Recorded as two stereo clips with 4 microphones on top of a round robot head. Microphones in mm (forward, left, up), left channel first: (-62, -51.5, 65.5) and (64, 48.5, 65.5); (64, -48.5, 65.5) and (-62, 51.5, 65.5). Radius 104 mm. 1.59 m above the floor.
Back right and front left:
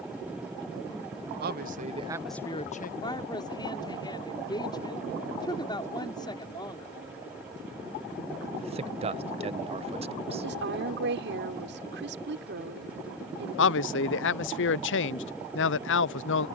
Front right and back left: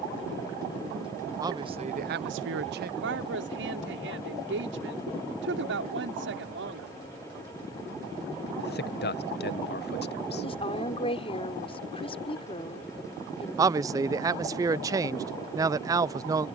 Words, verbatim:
Obviously, the atmosphere had changed. Barbara's hand-to-hand engagement took about one second longer. The thick dust deadened our footsteps. His iron gray hair was crisply curled. Obviously, the atmosphere had changed now that Alf was no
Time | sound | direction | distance
1.4 | a man speaking | 70° left | ?
3.0 | a woman speaking | 150° left | ?
8.6 | a man speaking | 15° right | ?
10.4 | a woman speaking | 20° left | ?
13.6 | a man speaking | 150° right | ?